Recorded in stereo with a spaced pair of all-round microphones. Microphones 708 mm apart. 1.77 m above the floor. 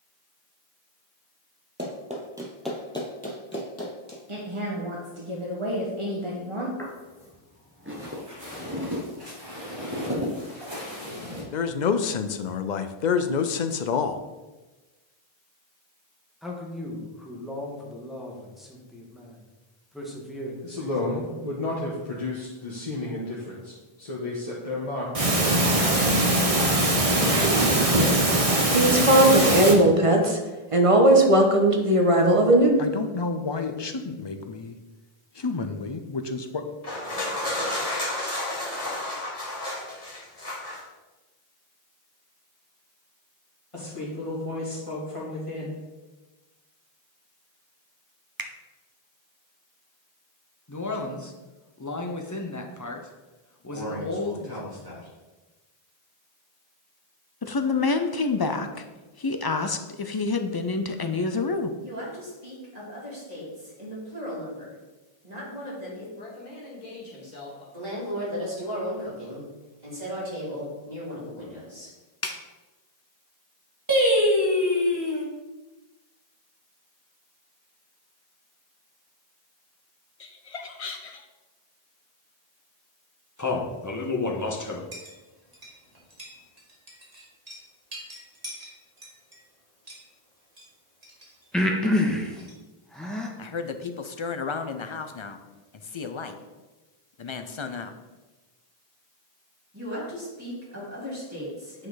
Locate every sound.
1.8 s running footsteps: 15° right (ahead or behind), 1.9 m; by 4.2 s 20° left (ahead or behind), 2 m
4.3 s a woman speaking: 40° right (ahead or behind), 1.1 m
6.8 s footsteps: 5° left (ahead or behind), 1.9 m; by 11.4 s 40° right (ahead or behind), 4 m
11.5 s a man speaking: 75° left (ahead or behind), 0.7 m
16.4 s a man speaking: centre (ahead or behind), 1.6 m
20.6 s a man speaking: 50° left (ahead or behind), 1.2 m
25.1 s ticking: 50° right (ahead or behind), 1.0 m
28.7 s a woman speaking: 45° right (ahead or behind), 1.1 m
32.8 s a man speaking: 40° left (ahead or behind), 0.7 m
36.8 s crushing: 55° left (ahead or behind), 2.5 m
43.7 s a woman speaking: 45° left (ahead or behind), 2.5 m
48.4 s a finger snap: 30° right (ahead or behind), 0.6 m
50.7 s a man speaking: 25° left (ahead or behind), 1.0 m
53.7 s a man speaking: 30° right (ahead or behind), 3.5 m
57.4 s a woman speaking: 35° left (ahead or behind), 0.6 m
61.8 s a woman speaking: 60° right (ahead or behind), 3 m
66.2 s a man speaking: 75° left (ahead or behind), 2.5 m
67.7 s a woman speaking: 65° right (ahead or behind), 4 m
72.2 s a snare drum: 20° left (ahead or behind), 0.7 m
73.9 s singing: 25° right (ahead or behind), 1.8 m
80.2 s laughter: 50° left (ahead or behind), 0.7 m
83.4 s a man speaking: 25° left (ahead or behind), 1.2 m
84.9 s a clink: 60° right (ahead or behind), 1.9 m
91.5 s breathing: centre (ahead or behind), 0.9 m
93.4 s a man speaking: 40° left (ahead or behind), 0.7 m
99.7 s a woman speaking: 20° right (ahead or behind), 3.5 m